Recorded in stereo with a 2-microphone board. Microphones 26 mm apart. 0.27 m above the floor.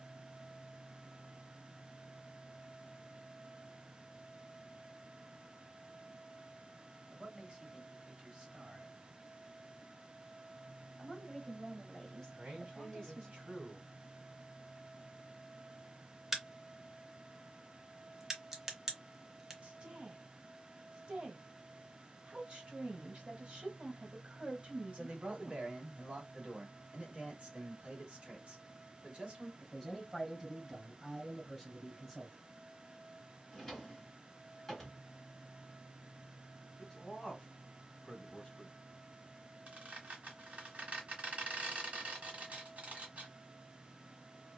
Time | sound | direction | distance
7.1 | a man speaking | 30° right (ahead or behind) | 1.9 m
11.0 | a woman speaking | 25° left (ahead or behind) | 1.4 m
12.3 | a man speaking | 45° right (ahead or behind) | 1.6 m
16.3 | a crack | 10° right (ahead or behind) | 0.7 m
19.6 | a woman speaking | 35° right (ahead or behind) | 1.1 m
24.9 | a man speaking | 45° right (ahead or behind) | 1.4 m
29.6 | a man speaking | 5° right (ahead or behind) | 1.7 m
33.5 | a drawer | 10° left (ahead or behind) | 1.0 m
36.8 | a man speaking | 25° left (ahead or behind) | 1.8 m
39.7 | a squeak | 55° right (ahead or behind) | 1.5 m